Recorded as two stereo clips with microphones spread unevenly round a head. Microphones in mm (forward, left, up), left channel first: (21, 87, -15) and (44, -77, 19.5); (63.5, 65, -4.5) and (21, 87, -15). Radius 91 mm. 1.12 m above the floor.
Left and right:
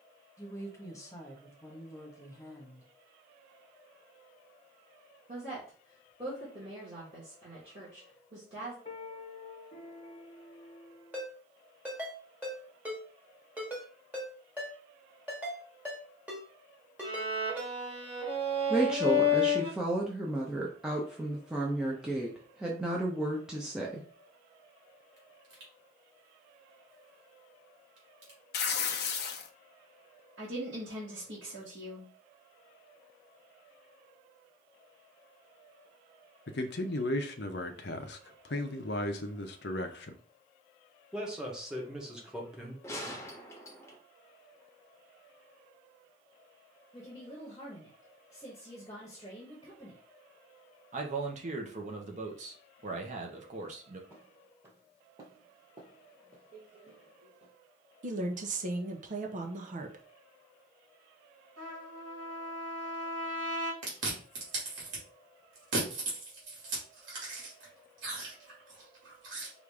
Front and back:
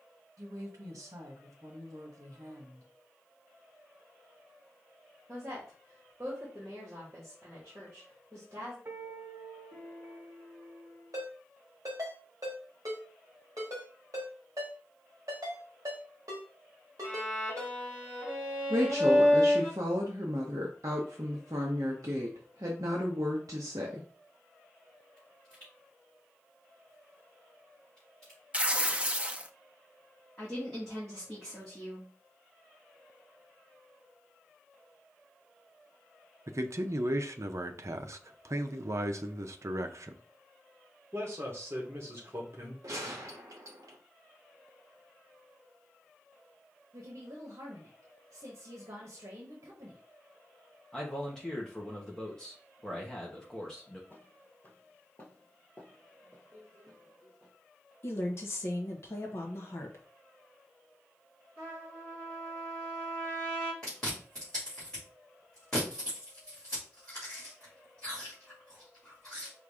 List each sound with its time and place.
0.4 s a woman speaking: 170° left, 1.1 m
5.3 s a woman speaking: 145° right, 1.6 m
8.8 s a piano: 145° left, 0.8 m
11.1 s a ringtone: 165° right, 1.3 m
17.0 s a violin: 145° right, 2 m
18.7 s a woman speaking: 170° right, 0.5 m
25.2 s a pop: 115° right, 2.5 m
28.5 s tearing paper: 80° left, 0.6 m
30.4 s a woman speaking: 115° right, 1.6 m
36.5 s a man speaking: 135° left, 0.5 m
41.1 s a man speaking: 175° right, 0.9 m
42.8 s a gunshot: straight behind, 0.8 m
46.9 s a woman speaking: 170° left, 0.9 m
50.9 s a man speaking: 120° right, 0.8 m
54.1 s footsteps: 10° right, 1.7 m; by 57.5 s 120° right, 2 m
58.0 s a woman speaking: 55° right, 0.7 m
61.6 s a trumpet: 110° right, 2 m
63.8 s chewing: 115° right, 2.5 m